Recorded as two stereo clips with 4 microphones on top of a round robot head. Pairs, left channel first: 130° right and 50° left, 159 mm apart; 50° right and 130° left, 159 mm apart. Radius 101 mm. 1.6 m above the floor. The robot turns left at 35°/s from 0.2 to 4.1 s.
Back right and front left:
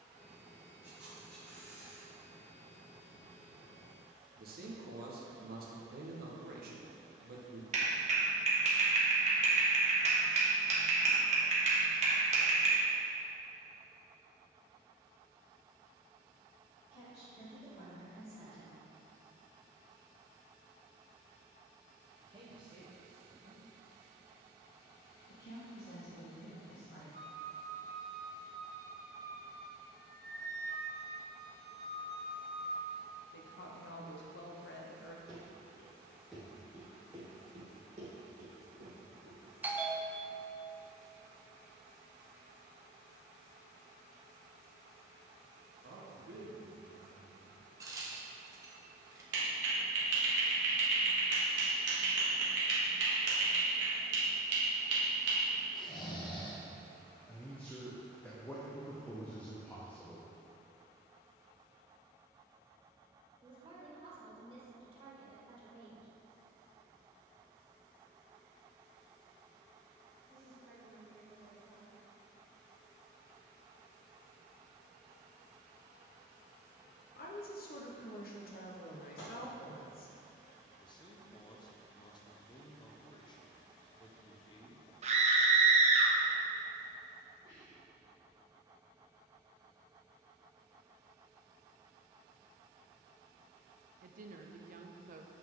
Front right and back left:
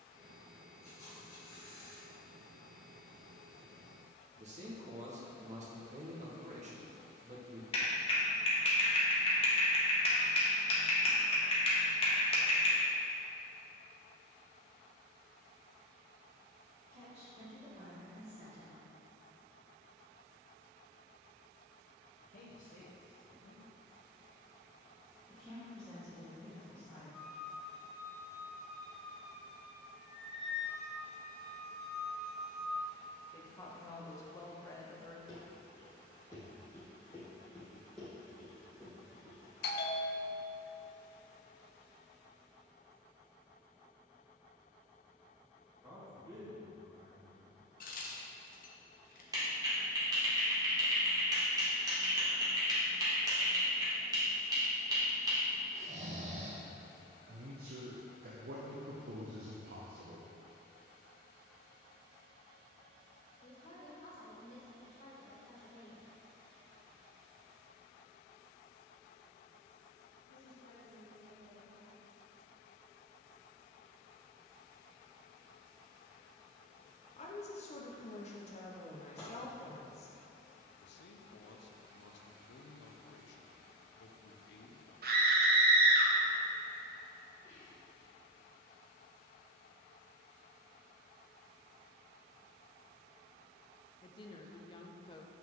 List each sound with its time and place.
0.8 s a camera shutter: 25° right, 1.9 m; by 2.2 s 70° right, 1.9 m
4.4 s a man speaking: 85° left, 1.3 m
7.7 s a clap: 5° left, 1.3 m
16.9 s a woman speaking: 175° left, 2.5 m
22.2 s a man speaking: 15° right, 1.0 m
25.3 s a woman speaking: 135° right, 1.6 m
27.1 s a flute: 140° right, 1.7 m
33.3 s a woman speaking: 125° right, 1.0 m
35.3 s running footsteps: 90° right, 1.7 m; by 39.4 s 45° left, 2.5 m
39.6 s a bell: 30° right, 0.5 m
45.8 s a man speaking: 55° left, 2.0 m
47.8 s a crack: 20° right, 1.1 m
49.3 s a clap: 60° left, 1.4 m
55.8 s snoring: 170° left, 0.7 m
57.3 s a man speaking: 150° left, 0.8 m
63.4 s a woman speaking: 5° right, 1.7 m
70.3 s a woman speaking: 145° left, 1.7 m
77.2 s a woman speaking: 100° right, 1.1 m
79.2 s a microwave: 130° right, 2 m
80.8 s a man speaking: 65° right, 0.7 m
85.0 s a scream: 100° left, 1.2 m
87.5 s whispering: 150° right, 1.9 m
94.0 s a woman speaking: 10° left, 0.6 m